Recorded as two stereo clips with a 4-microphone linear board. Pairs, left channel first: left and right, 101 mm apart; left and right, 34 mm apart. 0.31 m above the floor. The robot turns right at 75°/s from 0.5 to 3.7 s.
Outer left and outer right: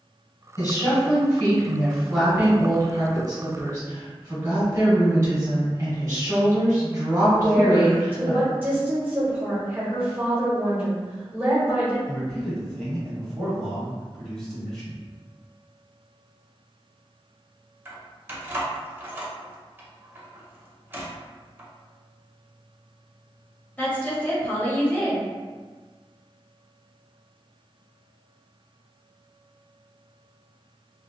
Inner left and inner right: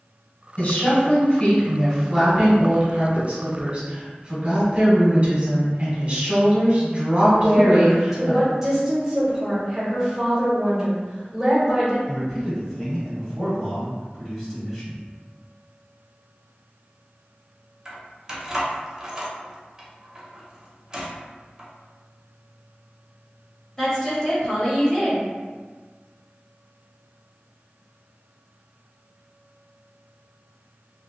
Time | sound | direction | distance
0.6 | a woman speaking | 75° left | 1.2 m
7.4 | a woman speaking | 20° right (ahead or behind) | 1.0 m
12.1 | a man speaking | 5° left (ahead or behind) | 1.5 m
17.9 | keys jangling | 20° right (ahead or behind) | 0.6 m
23.8 | a woman speaking | 15° left (ahead or behind) | 1.1 m